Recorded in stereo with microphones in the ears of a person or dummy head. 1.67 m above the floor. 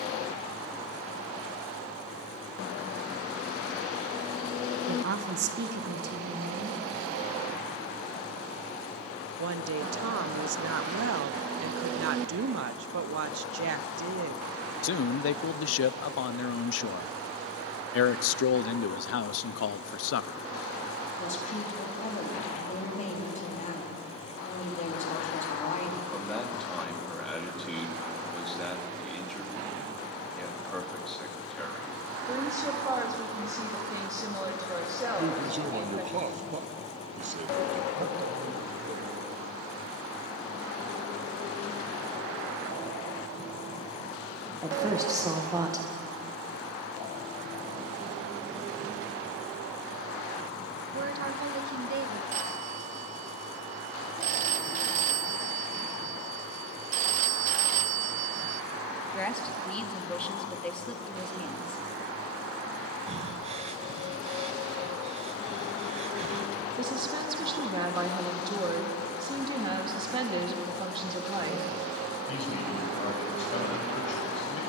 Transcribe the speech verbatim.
They often speak of me to you, Mary. One day Tom was not well and could not do much but watch Jack dig. Soon they pulled the ship up on their own shore. Eric strolled into his house and called for supper. Those people everywhere they remained until now. Only there was much less variety. From that time, her attitude was that of the interviewed, yet perfect secretary. But insofar as we can see the things similar to ourselves, you can see on your class, but you say At first Saul thought, where's our holy King David? Grasped weeds and bushes, but they slipped through his hands. The suspense which the rabbi had endured seemed to have suspended the functions of life. These meetings are extended.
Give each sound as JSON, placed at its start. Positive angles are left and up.
{"t": 4.9, "sound": "a woman speaking", "side_deg": -70, "distance_m": 1.1}
{"t": 9.4, "sound": "a woman speaking", "side_deg": -80, "distance_m": 0.8}
{"t": 14.8, "sound": "a man speaking", "side_deg": 70, "distance_m": 0.7}
{"t": 21.2, "sound": "a woman speaking", "side_deg": 40, "distance_m": 4.0}
{"t": 26.1, "sound": "a man speaking", "side_deg": 0, "distance_m": 3.5}
{"t": 32.3, "sound": "a woman speaking", "side_deg": -20, "distance_m": 3.5}
{"t": 35.2, "sound": "a man speaking", "side_deg": -40, "distance_m": 1.0}
{"t": 38.0, "sound": "a man speaking", "side_deg": -50, "distance_m": 7.5}
{"t": 44.6, "sound": "a woman speaking", "side_deg": -20, "distance_m": 2.0}
{"t": 50.9, "sound": "a woman speaking", "side_deg": -55, "distance_m": 1.2}
{"t": 52.3, "sound": "a phone ringing", "side_deg": -45, "distance_m": 1.1}
{"t": 59.0, "sound": "a woman speaking", "side_deg": 10, "distance_m": 3.0}
{"t": 63.1, "sound": "breathing", "side_deg": -40, "distance_m": 1.1}
{"t": 66.8, "sound": "a woman speaking", "side_deg": -25, "distance_m": 3.0}
{"t": 72.3, "sound": "a man speaking", "side_deg": 40, "distance_m": 7.5}